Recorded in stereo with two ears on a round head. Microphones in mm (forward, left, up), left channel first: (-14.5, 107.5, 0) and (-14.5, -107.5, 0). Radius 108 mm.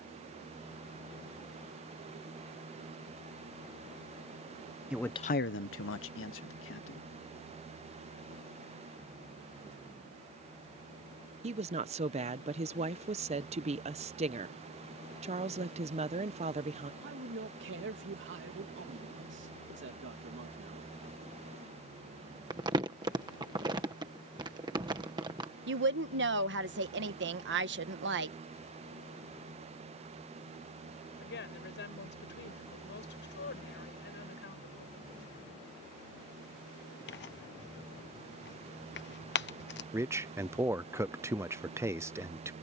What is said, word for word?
It would tire them too much, answered the captain. He was not so bad, but his wife was said to be a stinger. Charles left his mother and father behind. I would not care if you hired an omnibus, said Doctor Martineau. You wouldn't know how to say anything I shouldn't like. Again, the resemblance between them was most extraordinary and unaccountable. Rich and poor cook too much for taste, and too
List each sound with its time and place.
4.9 s a man speaking: 5° right (ahead or behind); by 7.1 s 50° left (ahead or behind)
11.4 s a woman speaking: 25° right (ahead or behind)
17.0 s a man speaking: 55° right (ahead or behind)
22.5 s crumpling: 20° right (ahead or behind)
25.7 s a woman speaking: 50° right (ahead or behind)
31.2 s a woman speaking: 50° left (ahead or behind)
37.1 s tearing paper: 50° left (ahead or behind)
39.9 s a man speaking: 10° right (ahead or behind)